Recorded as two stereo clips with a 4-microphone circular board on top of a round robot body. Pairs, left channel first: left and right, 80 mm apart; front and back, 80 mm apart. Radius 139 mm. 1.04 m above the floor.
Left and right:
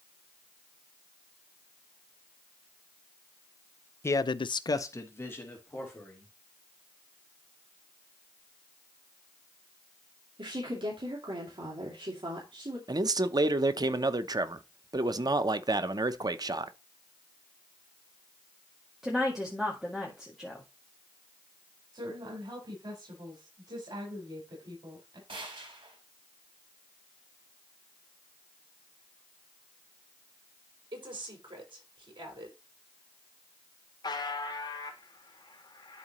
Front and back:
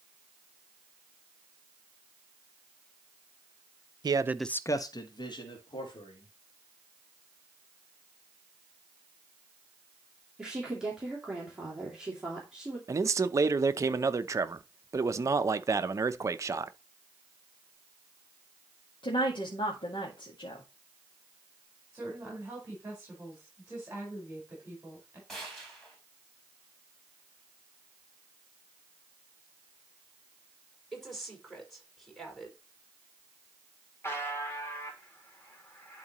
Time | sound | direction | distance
4.0 | a man speaking | 150° left | 0.7 m
10.4 | a woman speaking | 100° right | 2.5 m
12.9 | a man speaking | 125° right | 0.7 m
19.0 | a woman speaking | straight ahead | 2.0 m
21.9 | a woman speaking | 115° right | 4.5 m
25.3 | a gunshot | 85° right | 4 m
30.9 | a woman speaking | 90° right | 5.5 m
34.0 | a buzzer | 60° left | 2.5 m